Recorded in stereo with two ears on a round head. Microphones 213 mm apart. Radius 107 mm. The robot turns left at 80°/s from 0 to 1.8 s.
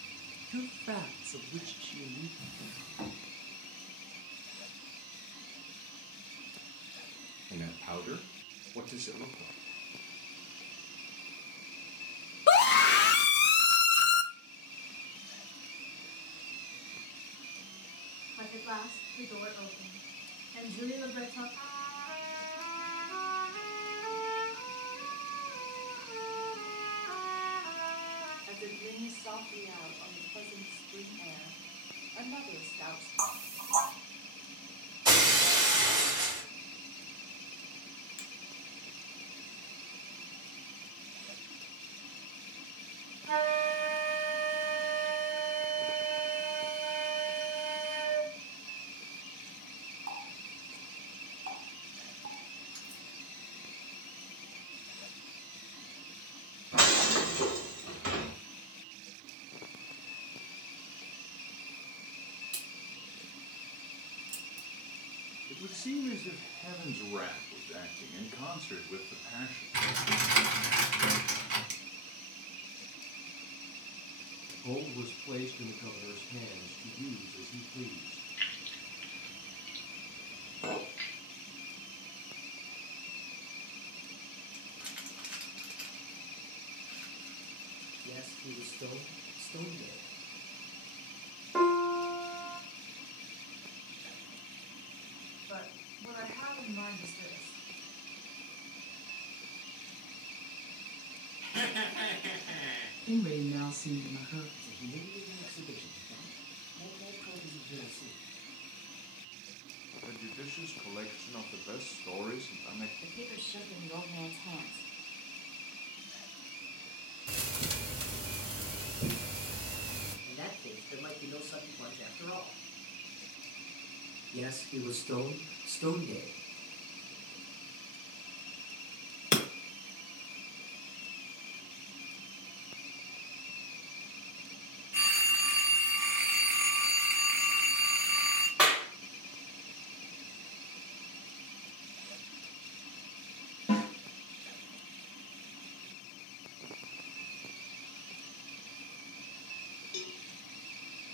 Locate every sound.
0.5 s a woman speaking: 50° right, 0.6 m; by 2.3 s 155° right, 0.6 m
2.4 s a drawer: 65° right (ahead or behind), 1.5 m
7.5 s a man speaking: 30° right (ahead or behind), 0.7 m
12.5 s a scream: 45° left (ahead or behind), 0.6 m
18.4 s a woman speaking: 75° right (ahead or behind), 1.7 m
21.6 s a trumpet: 60° right (ahead or behind), 2.5 m
28.5 s a woman speaking: 20° right (ahead or behind), 1.9 m
33.2 s knocking: 40° right (ahead or behind), 0.8 m
35.0 s breaking glass: 20° right (ahead or behind), 1.9 m
38.2 s a finger snap: 35° left (ahead or behind), 0.9 m
43.3 s a flute: 55° right (ahead or behind), 2.5 m
50.1 s a running tap: 50° right (ahead or behind), 2 m
56.7 s breaking glass: 60° right (ahead or behind), 2.0 m
62.5 s a crack: 70° right (ahead or behind), 1.7 m
65.5 s a man speaking: centre (ahead or behind), 1.0 m
69.7 s typing on a keyboard: 60° right (ahead or behind), 1.8 m
71.7 s a finger snap: 70° right (ahead or behind), 1.6 m
74.6 s a man speaking: 15° left (ahead or behind), 1.3 m
78.4 s keys jangling: 10° left (ahead or behind), 0.8 m
80.6 s a clink: 20° right (ahead or behind), 0.7 m
84.5 s crumpling: 5° right (ahead or behind), 1.0 m
88.0 s a man speaking: 35° right (ahead or behind), 0.7 m
91.5 s a piano: centre (ahead or behind), 1.0 m
95.5 s a woman speaking: 55° right (ahead or behind), 2 m
101.4 s laughter: 65° right (ahead or behind), 2.0 m
103.0 s a woman speaking: 60° right (ahead or behind), 2.5 m
104.6 s a man speaking: 20° left (ahead or behind), 1.6 m
110.0 s a man speaking: centre (ahead or behind), 0.6 m
113.0 s a woman speaking: 10° right (ahead or behind), 2 m
117.3 s a thud: 25° right (ahead or behind), 2.0 m
120.2 s a man speaking: 55° left (ahead or behind), 1.2 m
124.3 s a man speaking: 50° right (ahead or behind), 1.3 m
129.3 s breaking glass: 30° left (ahead or behind), 0.9 m
134.9 s a phone ringing: 10° right (ahead or behind), 0.7 m
138.6 s a clap: 5° right (ahead or behind), 1.4 m
143.7 s a snare drum: 25° left (ahead or behind), 0.9 m
149.9 s a cowbell: 70° left (ahead or behind), 0.7 m